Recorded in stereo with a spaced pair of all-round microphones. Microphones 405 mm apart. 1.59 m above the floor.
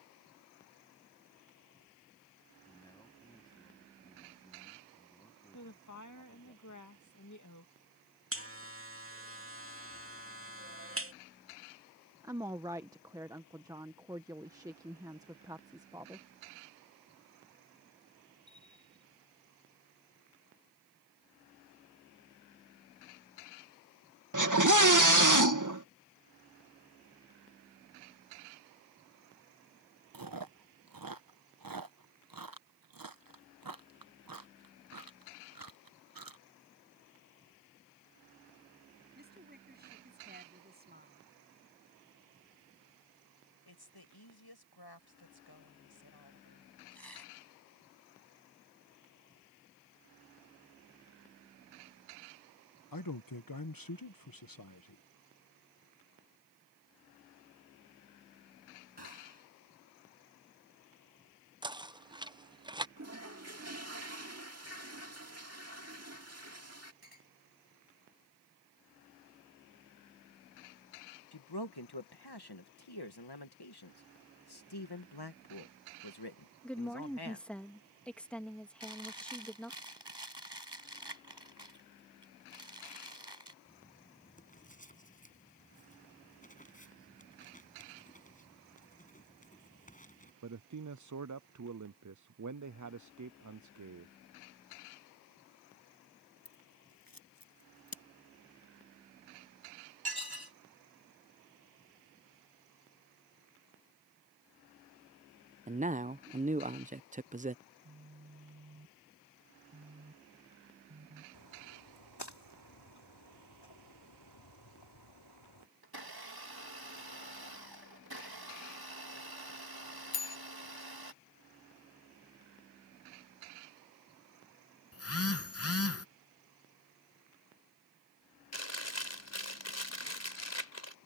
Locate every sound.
2.7 s a man speaking: 10° left (ahead or behind)
5.5 s a woman speaking: 45° left (ahead or behind)
8.3 s a buzzer: 30° right (ahead or behind)
12.2 s a woman speaking: 10° right (ahead or behind)
18.5 s a bell: 10° right (ahead or behind)
24.3 s a scream: 50° right (ahead or behind)
30.1 s chewing: 55° right (ahead or behind)
35.6 s snoring: 55° left (ahead or behind)
39.1 s a woman speaking: 25° right (ahead or behind)
43.6 s a woman speaking: 70° left (ahead or behind)
46.9 s tearing paper: 65° left (ahead or behind)
52.9 s a man speaking: 55° left (ahead or behind)
59.0 s a gunshot: 75° right (ahead or behind)
61.6 s knocking: 10° right (ahead or behind)
63.0 s a toilet flushing: 35° right (ahead or behind)
67.0 s a clink: 65° right (ahead or behind)
71.3 s a man speaking: 70° left (ahead or behind)
76.6 s a woman speaking: 5° left (ahead or behind)
78.8 s chewing: 80° right
83.7 s writing: 20° left (ahead or behind)
90.4 s a man speaking: 45° right (ahead or behind)
96.5 s scissors: 60° left (ahead or behind)
100.0 s dishes clattering: 65° right (ahead or behind)
105.7 s a man speaking: 20° right (ahead or behind)
107.7 s a phone buzzing: 40° right (ahead or behind)
111.3 s a splash: 70° left (ahead or behind)
115.8 s a blender: 60° right (ahead or behind)
120.1 s a bell: 60° left (ahead or behind)
124.9 s a phone buzzing: 35° left (ahead or behind)
128.5 s chewing: 40° left (ahead or behind)